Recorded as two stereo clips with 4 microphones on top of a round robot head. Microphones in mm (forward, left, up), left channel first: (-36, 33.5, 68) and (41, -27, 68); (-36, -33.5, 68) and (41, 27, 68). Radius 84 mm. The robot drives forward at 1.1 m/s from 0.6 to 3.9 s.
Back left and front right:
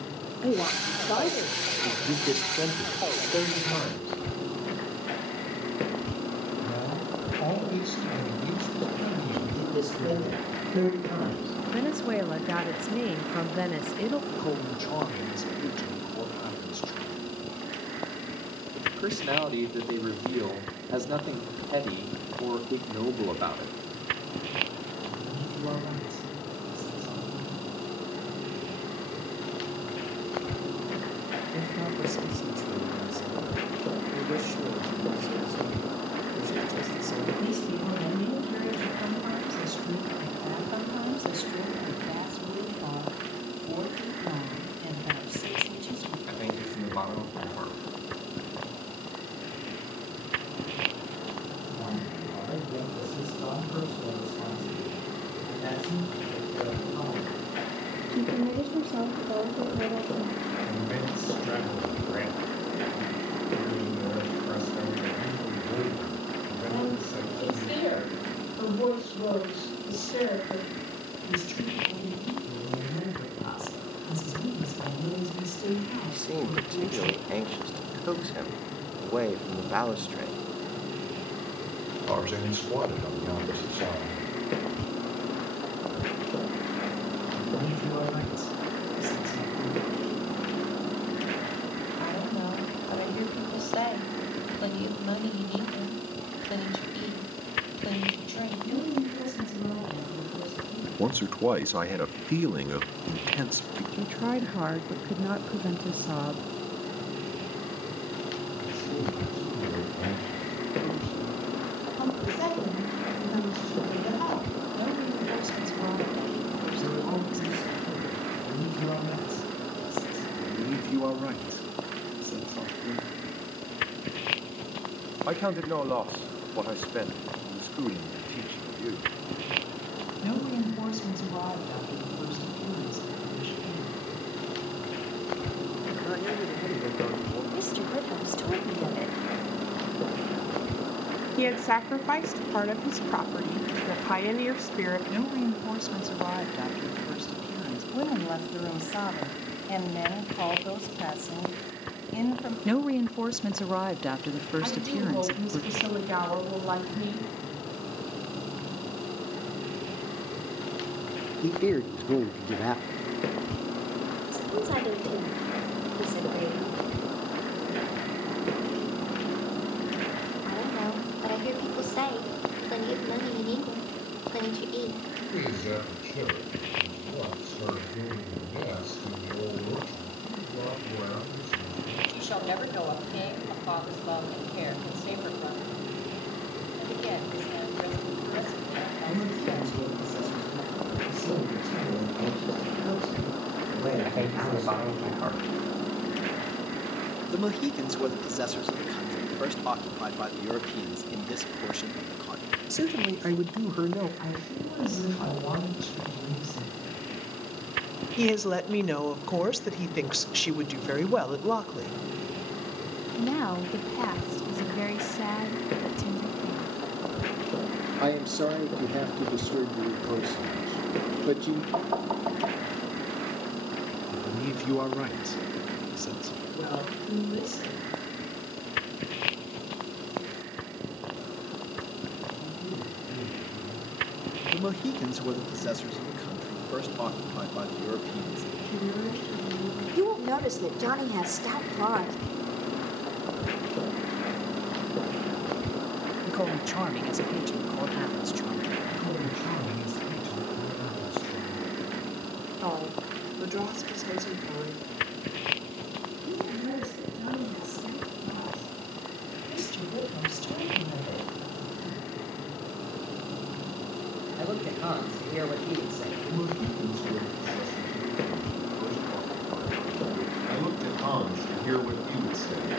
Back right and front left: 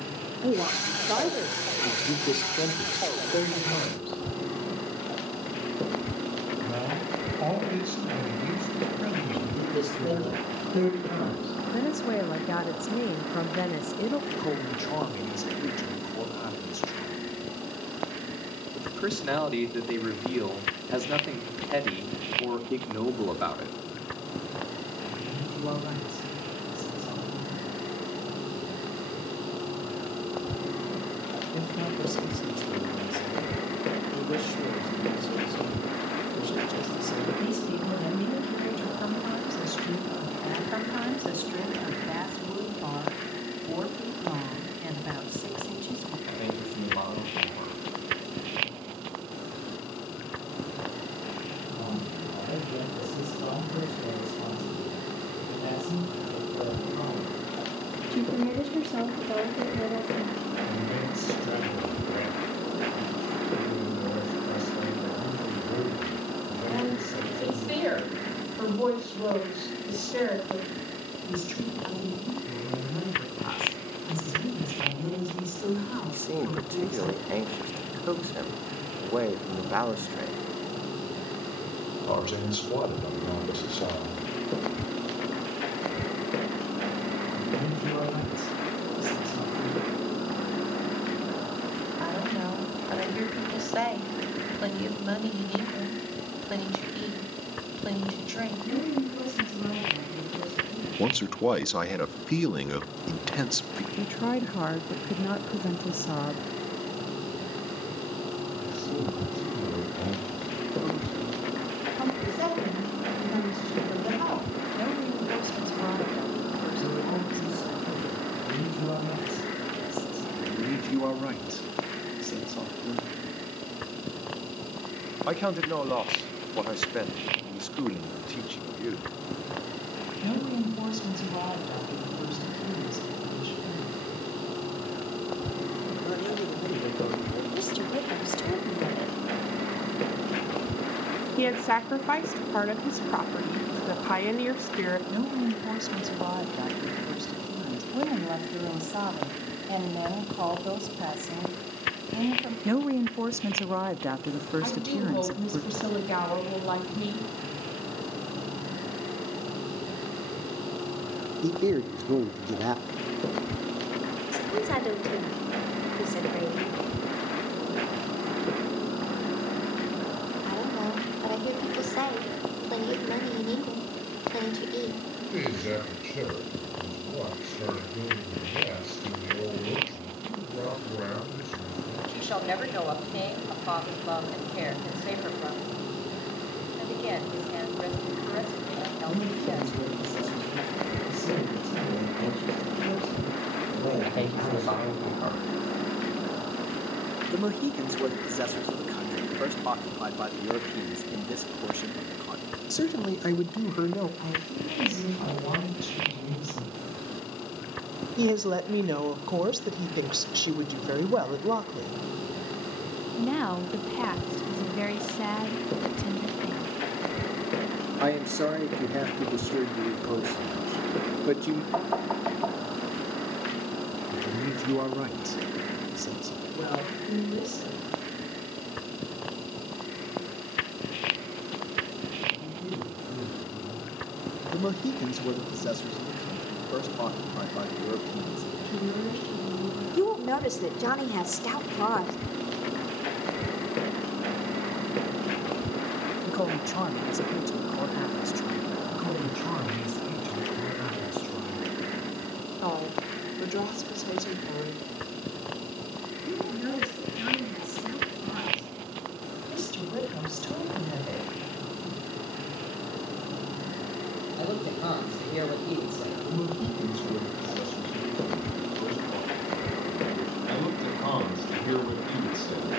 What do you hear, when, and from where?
0.4 s a woman speaking: 80° left, 1.4 m; by 1.7 s 130° left, 1.7 m
1.8 s a man speaking: 80° right, 1.3 m; by 4.2 s 155° right, 2.5 m
6.6 s a man speaking: 120° left, 3.5 m
9.3 s a man speaking: 95° right, 6.5 m
11.7 s a woman speaking: 110° right, 0.8 m
14.3 s a man speaking: 170° left, 1.6 m
18.8 s a man speaking: 45° right, 1.3 m
25.1 s a man speaking: 75° right, 3 m
31.5 s a man speaking: 100° right, 3 m
37.4 s a woman speaking: 170° right, 6 m
39.0 s a woman speaking: 90° right, 4 m
40.7 s a woman speaking: 30° right, 2.0 m
46.3 s a man speaking: 165° right, 4 m
51.8 s a man speaking: 150° right, 5.5 m
58.1 s a woman speaking: 55° right, 1.6 m
60.7 s a man speaking: 145° right, 4.5 m
66.7 s a woman speaking: 140° left, 5 m
71.2 s a woman speaking: 145° left, 6 m
76.1 s a man speaking: 20° left, 1.1 m
82.1 s a man speaking: 105° right, 2 m
87.3 s a man speaking: 175° left, 9 m
92.0 s a woman speaking: 120° left, 2.5 m
98.6 s a woman speaking: 140° left, 7.5 m
101.0 s a man speaking: 65° right, 0.8 m
103.9 s a woman speaking: 95° right, 0.6 m
108.6 s a man speaking: 150° left, 4.5 m
112.0 s a woman speaking: 145° left, 3.5 m
114.8 s a woman speaking: 65° right, 2.5 m
116.8 s a man speaking: 110° right, 6.5 m
118.3 s a man speaking: 175° right, 9.5 m
120.4 s a man speaking: 70° right, 1.3 m
125.3 s a man speaking: 30° right, 0.8 m
130.2 s a woman speaking: 175° left, 4.5 m
135.9 s a man speaking: 150° right, 1.6 m
137.5 s a woman speaking: 150° right, 1.3 m
141.4 s a woman speaking: 175° left, 1.1 m
145.1 s a woman speaking: 40° left, 1.1 m
147.9 s a woman speaking: 90° left, 1.3 m
152.7 s a woman speaking: 35° left, 0.7 m
154.6 s a woman speaking: 100° right, 4.5 m
161.4 s a man speaking: 75° left, 0.8 m
164.3 s a woman speaking: 60° right, 3 m
170.4 s a woman speaking: 170° left, 2 m
175.2 s a man speaking: 130° left, 10 m
182.1 s a woman speaking: 140° left, 3 m
189.1 s a man speaking: 120° right, 6.5 m
191.1 s a man speaking: 125° right, 6.5 m
194.1 s a man speaking: 105° right, 4 m
197.3 s a man speaking: 30° left, 1.0 m
202.7 s a man speaking: 90° right, 1.1 m
204.2 s a woman speaking: 170° right, 5 m
208.2 s a woman speaking: 55° left, 0.9 m
213.2 s a woman speaking: 150° left, 1.1 m
218.0 s a man speaking: 15° right, 0.9 m
221.7 s knocking: 40° right, 1.0 m
224.1 s a man speaking: 65° left, 0.8 m
226.4 s a woman speaking: 170° left, 6.5 m
232.4 s a man speaking: 125° left, 5.5 m
234.5 s a man speaking: 125° right, 1.0 m
238.6 s a woman speaking: straight behind, 6 m
239.9 s a woman speaking: 85° right, 1.4 m
246.3 s a man speaking: 120° right, 0.9 m
248.9 s a man speaking: 130° left, 7 m
252.6 s a woman speaking: 90° right, 2.5 m
256.3 s a woman speaking: 45° right, 7 m
259.5 s a woman speaking: 140° left, 5 m
264.4 s a man speaking: 105° right, 3.5 m
266.2 s a man speaking: 105° right, 5.5 m
270.5 s a man speaking: 100° right, 5 m